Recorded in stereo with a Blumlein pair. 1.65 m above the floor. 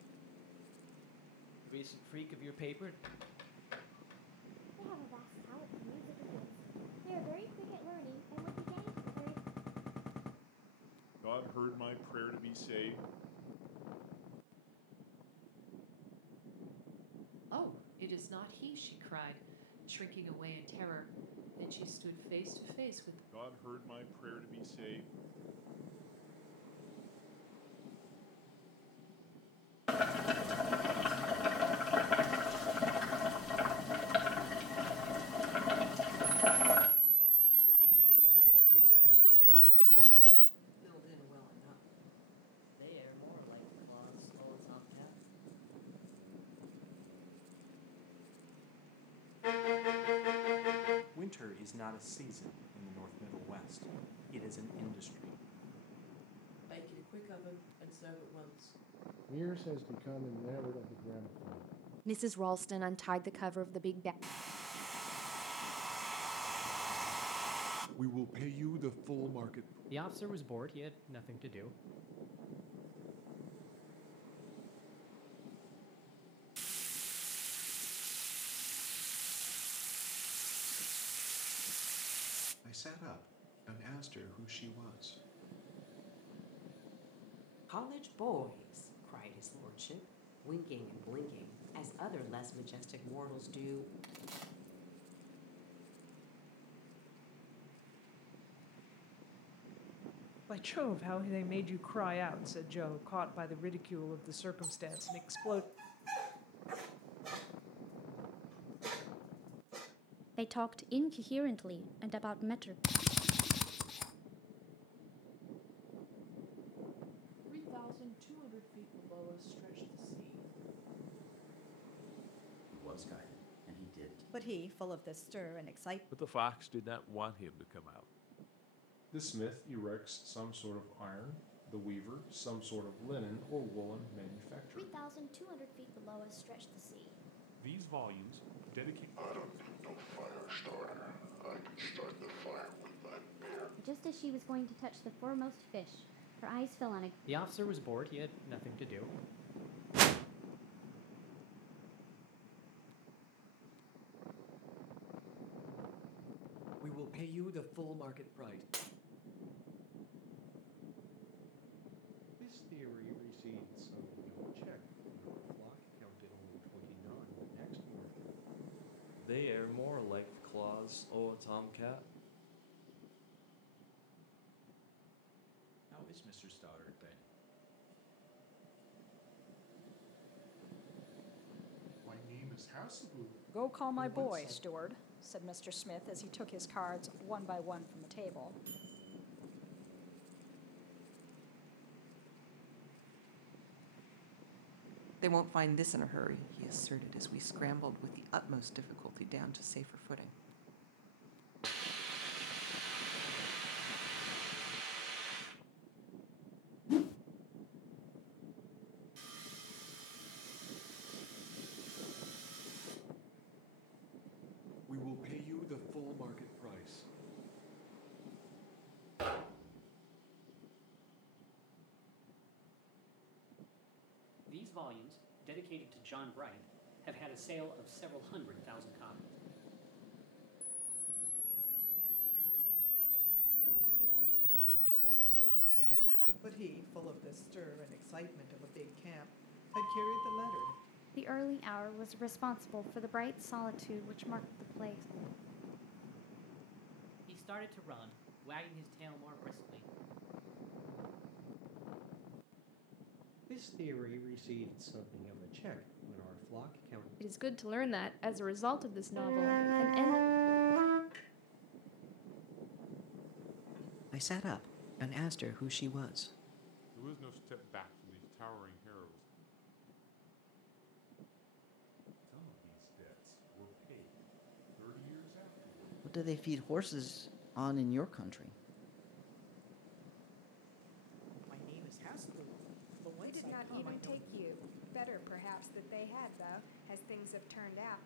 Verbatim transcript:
Recent freak of your paper? They have a vast talent for music and dance. They are very quick at learning, and with the game, very... God heard my prayer to be saved. Oh, it is not he, she cried, shrinking away in terror. Then she stood face to face with... God heard my prayer to be saved. Winter is not a season in the North Middle West. It is an industry. Bake in a quick oven and serve at once. Years has become enamored of the gramophone. Missus Ralston untied the cover of the big bag. We will pay you the full market. The officer was bored. He had nothing to do. I sat up and asked her who she was. College boys, cried his lordship, winking and blinking, as other less majestic mortals do. By Jove, how they made you cry out, said Joe, caught by the ridicule of the circumstance, and exploded. They talked incoherently and about matter. three thousand two hundred feet below us stretched the sea. He was guided, and he did. But he, full of the stir and excitement. But the fox did not want him to come out. The smith erects some sort of iron, the weaver some sort of linen or woolen manufacture. three thousand two hundred feet below us stretched the sea. These volumes dedicate... I don't need no fire starter. I can start the fire with my beer. Just as she was going to touch the foremost fish, her eyes fell on a... The officer was bored. He had nothing to do. We will pay you the full market price. This theory received some check. The flock counted only twenty-nine the next morning. They are more like claws or a tomcat. How is Mister Stoddard then? My name is Hasselblad. Go call my boy, steward, said Mister Smith as he took his cards one by one from the table. They won't find this in a hurry, he asserted as we scrambled with the utmost difficulty down to safer footing. We will pay you the full market price. These volumes, dedicated to John Bright, have had a sale of several hundred thousand copies. But he, full of the stir and excitement of a big camp, had carried the letter. The early hour was responsible for the bright solitude which marked the place. He started to run, wagging his tail more briskly. This theory received something of a check when our flock counted. It is good to learn that, as a result of this novel, an end... I sat up and asked her who she was. There was no step back from these towering heroes. Some of these debts were paid thirty years afterwards. What do they feed horses on in your country? My name is Hasselblad. They did not even take you. Better, perhaps, that they had, though, as things have turned out.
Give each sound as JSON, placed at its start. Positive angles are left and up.
{"t": 1.7, "sound": "a man speaking", "azimuth_deg": 65, "distance_m": 1.6}
{"t": 3.0, "sound": "a squeak", "azimuth_deg": 50, "distance_m": 2.0}
{"t": 4.8, "sound": "a woman speaking", "azimuth_deg": -40, "distance_m": 1.1}
{"t": 8.4, "sound": "a gunshot", "azimuth_deg": 5, "distance_m": 1.2}
{"t": 11.2, "sound": "a man speaking", "azimuth_deg": 60, "distance_m": 1.1}
{"t": 17.5, "sound": "a woman speaking", "azimuth_deg": -65, "distance_m": 1.4}
{"t": 23.3, "sound": "a man speaking", "azimuth_deg": -10, "distance_m": 1.4}
{"t": 29.9, "sound": "boiling", "azimuth_deg": 10, "distance_m": 3.5}
{"t": 36.2, "sound": "a camera shutter", "azimuth_deg": -20, "distance_m": 1.4}
{"t": 40.6, "sound": "a woman speaking", "azimuth_deg": 20, "distance_m": 4.0}
{"t": 42.7, "sound": "a man speaking", "azimuth_deg": 70, "distance_m": 1.3}
{"t": 49.4, "sound": "a violin", "azimuth_deg": 45, "distance_m": 0.8}
{"t": 51.1, "sound": "a man speaking", "azimuth_deg": 5, "distance_m": 2.5}
{"t": 56.7, "sound": "a woman speaking", "azimuth_deg": 40, "distance_m": 2.5}
{"t": 59.3, "sound": "a man speaking", "azimuth_deg": -5, "distance_m": 1.5}
{"t": 62.0, "sound": "a woman speaking", "azimuth_deg": -20, "distance_m": 0.5}
{"t": 64.2, "sound": "a hair dryer", "azimuth_deg": -5, "distance_m": 0.6}
{"t": 68.0, "sound": "a man speaking", "azimuth_deg": -35, "distance_m": 0.7}
{"t": 69.9, "sound": "a man speaking", "azimuth_deg": 0, "distance_m": 1.0}
{"t": 76.6, "sound": "frying", "azimuth_deg": -15, "distance_m": 0.5}
{"t": 82.6, "sound": "a man speaking", "azimuth_deg": 10, "distance_m": 3.0}
{"t": 87.7, "sound": "a woman speaking", "azimuth_deg": 45, "distance_m": 2.0}
{"t": 94.0, "sound": "a crack", "azimuth_deg": -15, "distance_m": 3.5}
{"t": 100.5, "sound": "a woman speaking", "azimuth_deg": 25, "distance_m": 1.1}
{"t": 104.6, "sound": "a dog barking", "azimuth_deg": -20, "distance_m": 3.5}
{"t": 110.4, "sound": "a woman speaking", "azimuth_deg": -5, "distance_m": 0.6}
{"t": 112.8, "sound": "a drill", "azimuth_deg": 20, "distance_m": 0.8}
{"t": 117.5, "sound": "a woman speaking", "azimuth_deg": -25, "distance_m": 3.5}
{"t": 122.7, "sound": "a man speaking", "azimuth_deg": -15, "distance_m": 3.0}
{"t": 124.3, "sound": "a woman speaking", "azimuth_deg": 0, "distance_m": 1.2}
{"t": 126.1, "sound": "a man speaking", "azimuth_deg": 30, "distance_m": 0.5}
{"t": 129.1, "sound": "a man speaking", "azimuth_deg": 0, "distance_m": 2.5}
{"t": 134.8, "sound": "a woman speaking", "azimuth_deg": 10, "distance_m": 1.9}
{"t": 137.6, "sound": "a man speaking", "azimuth_deg": -60, "distance_m": 1.0}
{"t": 139.2, "sound": "laughter", "azimuth_deg": -20, "distance_m": 3.0}
{"t": 143.8, "sound": "a woman speaking", "azimuth_deg": -40, "distance_m": 0.6}
{"t": 147.3, "sound": "a man speaking", "azimuth_deg": 35, "distance_m": 1.5}
{"t": 149.9, "sound": "a whoosh", "azimuth_deg": -40, "distance_m": 0.8}
{"t": 156.8, "sound": "a man speaking", "azimuth_deg": 25, "distance_m": 1.8}
{"t": 158.7, "sound": "breaking glass", "azimuth_deg": -15, "distance_m": 3.0}
{"t": 162.4, "sound": "a man speaking", "azimuth_deg": -45, "distance_m": 2.0}
{"t": 169.2, "sound": "a man speaking", "azimuth_deg": 65, "distance_m": 1.2}
{"t": 175.9, "sound": "a man speaking", "azimuth_deg": -20, "distance_m": 3.0}
{"t": 182.0, "sound": "a man speaking", "azimuth_deg": -30, "distance_m": 4.0}
{"t": 183.5, "sound": "a woman speaking", "azimuth_deg": 15, "distance_m": 0.9}
{"t": 188.7, "sound": "a microwave", "azimuth_deg": -65, "distance_m": 2.5}
{"t": 195.2, "sound": "a woman speaking", "azimuth_deg": -60, "distance_m": 0.6}
{"t": 201.6, "sound": "a hiss", "azimuth_deg": -25, "distance_m": 2.5}
{"t": 206.9, "sound": "a whoosh", "azimuth_deg": 35, "distance_m": 0.5}
{"t": 209.2, "sound": "sawing", "azimuth_deg": -40, "distance_m": 3.0}
{"t": 214.9, "sound": "a man speaking", "azimuth_deg": -5, "distance_m": 3.0}
{"t": 219.2, "sound": "knocking", "azimuth_deg": -25, "distance_m": 3.0}
{"t": 224.5, "sound": "a man speaking", "azimuth_deg": -30, "distance_m": 3.0}
{"t": 230.6, "sound": "a camera shutter", "azimuth_deg": 15, "distance_m": 0.8}
{"t": 236.4, "sound": "a woman speaking", "azimuth_deg": 15, "distance_m": 2.0}
{"t": 239.7, "sound": "a flute", "azimuth_deg": 30, "distance_m": 4.5}
{"t": 241.2, "sound": "a woman speaking", "azimuth_deg": 30, "distance_m": 0.8}
{"t": 247.3, "sound": "a man speaking", "azimuth_deg": -20, "distance_m": 2.5}
{"t": 253.5, "sound": "a man speaking", "azimuth_deg": -40, "distance_m": 2.0}
{"t": 257.2, "sound": "a woman speaking", "azimuth_deg": 20, "distance_m": 0.9}
{"t": 259.2, "sound": "a flute", "azimuth_deg": -55, "distance_m": 1.1}
{"t": 261.1, "sound": "a clunk", "azimuth_deg": 15, "distance_m": 3.5}
{"t": 264.1, "sound": "a man speaking", "azimuth_deg": 20, "distance_m": 0.8}
{"t": 266.9, "sound": "a man speaking", "azimuth_deg": 40, "distance_m": 1.1}
{"t": 272.3, "sound": "a man speaking", "azimuth_deg": -55, "distance_m": 1.6}
{"t": 276.0, "sound": "a man speaking", "azimuth_deg": 20, "distance_m": 0.7}
{"t": 281.5, "sound": "a man speaking", "azimuth_deg": -50, "distance_m": 1.4}
{"t": 283.2, "sound": "a woman speaking", "azimuth_deg": 70, "distance_m": 0.7}